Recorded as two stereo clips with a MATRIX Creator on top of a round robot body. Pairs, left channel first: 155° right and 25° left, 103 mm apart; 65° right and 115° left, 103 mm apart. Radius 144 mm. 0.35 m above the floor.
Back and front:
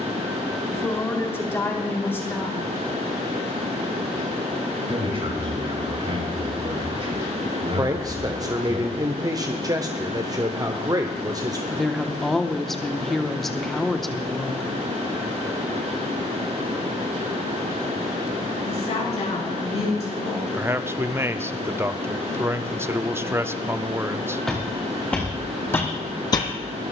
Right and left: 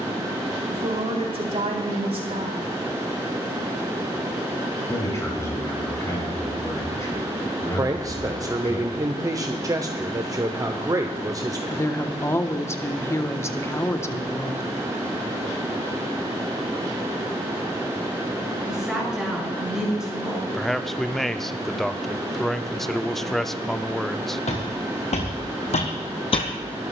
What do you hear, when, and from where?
0.7 s a woman speaking: 135° left, 4 m
4.9 s a man speaking: 5° right, 5 m
7.8 s a man speaking: 65° left, 1.2 m
11.7 s a woman speaking: 70° right, 1.3 m
18.7 s a woman speaking: 165° right, 7.5 m
20.5 s a man speaking: 15° left, 0.8 m
24.5 s footsteps: 70° right, 3 m; by 26.5 s 110° right, 1.2 m